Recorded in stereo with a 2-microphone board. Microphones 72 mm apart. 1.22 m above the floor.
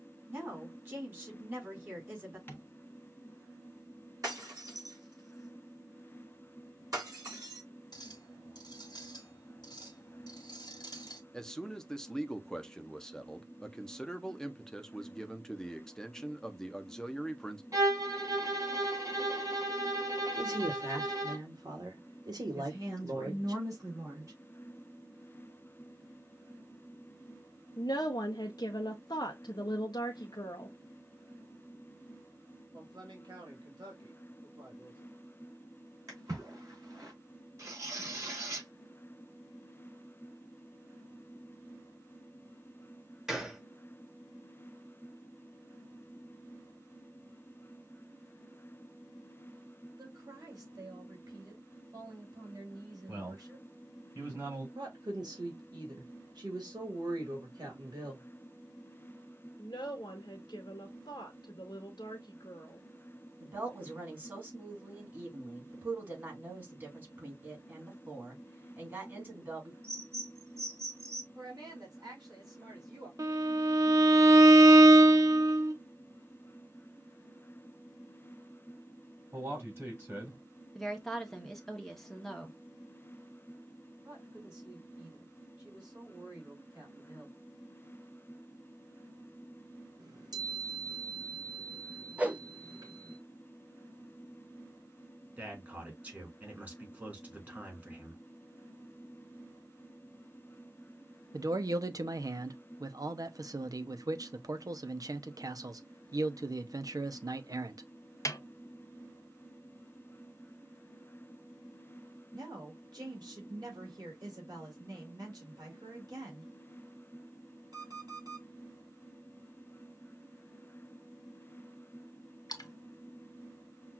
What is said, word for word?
No, James should never hear Isabel. As soon as this legal question was settled, a considerable impetus was given to the extension of the auxiliary principle. Is he a fast man, Father? Is he His like hands Lloyd? Were enormously large. No one had given a thought to the little darky girl. From Fleming County, Kentucky, replied Wilson. They all repeated, falling upon their knees in well, worship. He was not old. Trot couldn't sleep either. She was so worried over Captain Bill. No one had given a thought to the little darky girl. The belt was running so smoothly and evenly, the poodle did not notice the difference between it and the floor, and got into the belt. For a man that's actually as smart as you are. Pilati Tate said, "The very thought of them is odious and low." Trot couldn't sleep either. She was so worried over Captain Bill. Dad caught it too, and it must be close to the time for him. The door yielded to my hand, with all that facility with which the portals of enchanted castles yield to the adventurous knight-errant. No, James should never hear Isabella's name mentioned by her again.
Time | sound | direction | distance
0.3 | a woman speaking | 40° right (ahead or behind) | 3 m
2.5 | tapping | 25° left (ahead or behind) | 0.8 m
4.2 | breaking glass | 60° right (ahead or behind) | 4 m
7.9 | a clink | 70° left (ahead or behind) | 1.4 m
11.3 | a man speaking | 10° left (ahead or behind) | 0.7 m
17.7 | a violin | 50° right (ahead or behind) | 1.5 m
20.4 | a man speaking | 65° right (ahead or behind) | 1.3 m
22.6 | a woman speaking | 45° right (ahead or behind) | 2.5 m
27.8 | a woman speaking | 80° left | 0.6 m
32.7 | a man speaking | 85° right | 1.5 m
36.1 | a splash | 55° right (ahead or behind) | 2 m
37.6 | tearing paper | 45° right (ahead or behind) | 2 m
43.3 | a gunshot | 5° right (ahead or behind) | 1.0 m
50.0 | a woman speaking | 55° right (ahead or behind) | 3 m
53.1 | a man speaking | 45° right (ahead or behind) | 4 m
54.8 | a woman speaking | 70° right (ahead or behind) | 1.8 m
59.6 | a woman speaking | 85° left | 1.2 m
63.4 | a woman speaking | 30° right (ahead or behind) | 2.5 m
69.8 | a bird | 40° right (ahead or behind) | 1.3 m
71.3 | a woman speaking | 70° right (ahead or behind) | 2.5 m
73.2 | a violin | 50° right (ahead or behind) | 0.8 m
79.3 | a man speaking | 40° right (ahead or behind) | 3 m
80.8 | a woman speaking | 5° left (ahead or behind) | 0.8 m
84.0 | a woman speaking | 60° right (ahead or behind) | 3.5 m
90.0 | a chime | 60° right (ahead or behind) | 4 m
92.2 | a whoosh | 20° right (ahead or behind) | 0.5 m
95.4 | a man speaking | 25° right (ahead or behind) | 2 m
101.3 | a man speaking | 55° right (ahead or behind) | 0.6 m
108.2 | a snare drum | 45° left (ahead or behind) | 0.6 m
112.3 | a woman speaking | 65° right (ahead or behind) | 2.0 m
117.7 | an alarm clock | 55° right (ahead or behind) | 3 m
122.5 | a splash | 60° left (ahead or behind) | 1.7 m